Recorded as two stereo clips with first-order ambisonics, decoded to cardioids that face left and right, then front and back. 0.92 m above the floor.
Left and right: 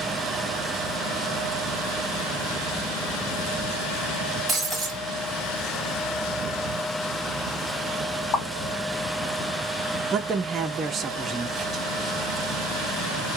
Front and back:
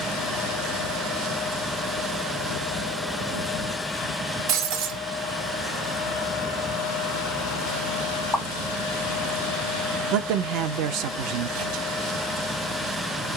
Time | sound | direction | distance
4.5 | breaking glass | 170° right | 1.7 m
8.3 | a pop | 75° left | 0.9 m
10.1 | a man speaking | 155° right | 0.9 m